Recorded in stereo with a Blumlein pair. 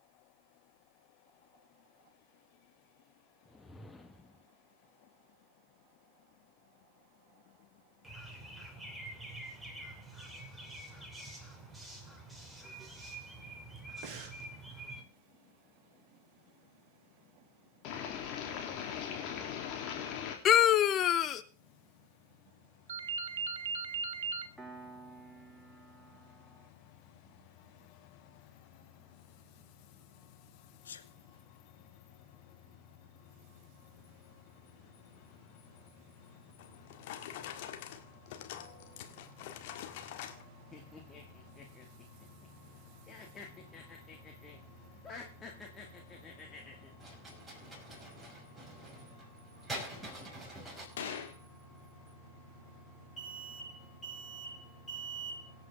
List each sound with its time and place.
3.5 s a whoosh: 10° left, 1.2 m
8.0 s a bird: 5° right, 3 m
14.0 s breathing: 35° right, 2.5 m
17.8 s boiling: 40° left, 3 m
20.4 s a scream: 30° left, 0.9 m
22.9 s a ringtone: 65° right, 1.1 m
24.6 s a piano: straight ahead, 2.5 m
30.9 s a sneeze: 65° left, 1.3 m
36.6 s a drawer: 50° left, 1.7 m
40.7 s laughter: 20° left, 2 m
47.0 s a rattle: 5° right, 6 m
51.0 s a gunshot: 60° left, 3.5 m
53.2 s an alarm: 10° left, 8 m